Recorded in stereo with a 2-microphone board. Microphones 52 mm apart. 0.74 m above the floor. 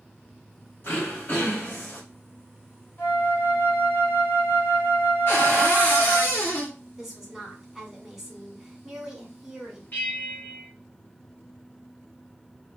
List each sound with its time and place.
0.8 s throat clearing: 50° left (ahead or behind), 1.7 m
3.0 s a flute: 40° left (ahead or behind), 2 m
5.3 s a cupboard door: 50° left (ahead or behind), 1.4 m
7.0 s a woman speaking: centre (ahead or behind), 2 m
9.9 s a bell: 35° left (ahead or behind), 2.5 m